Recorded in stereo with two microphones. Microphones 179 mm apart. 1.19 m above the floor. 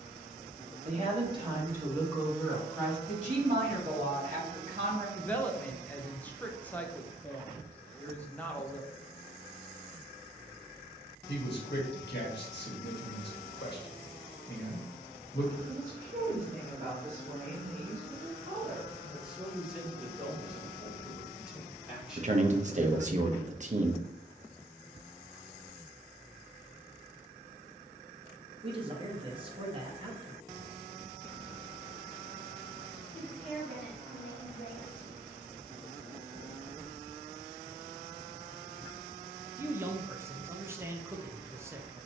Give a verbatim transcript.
They haven't time to look over a price. The G minor Ballade after Conrad development as in strict cyclic form. There is not a lick. He was quick to catch the significance of the question. And look at what's appealing about this Wayne. He's with the color. But so he's into the dullness of the action. Returning to the stables, he ordered the team. We desire this or that outcome. Prepare Rennet for making grades. You young persons understand cooking to a sick.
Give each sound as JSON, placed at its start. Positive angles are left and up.
{"t": 0.8, "sound": "a woman speaking", "side_deg": -40, "distance_m": 1.2}
{"t": 3.1, "sound": "a woman speaking", "side_deg": -45, "distance_m": 2.0}
{"t": 5.2, "sound": "a woman speaking", "side_deg": 10, "distance_m": 0.7}
{"t": 11.3, "sound": "a man speaking", "side_deg": 70, "distance_m": 1.5}
{"t": 15.6, "sound": "a woman speaking", "side_deg": -50, "distance_m": 1.9}
{"t": 19.0, "sound": "a man speaking", "side_deg": -5, "distance_m": 2.0}
{"t": 22.2, "sound": "a man speaking", "side_deg": -45, "distance_m": 0.7}
{"t": 28.6, "sound": "a man speaking", "side_deg": -30, "distance_m": 1.2}
{"t": 33.1, "sound": "a woman speaking", "side_deg": 0, "distance_m": 1.7}
{"t": 39.6, "sound": "a man speaking", "side_deg": -15, "distance_m": 0.6}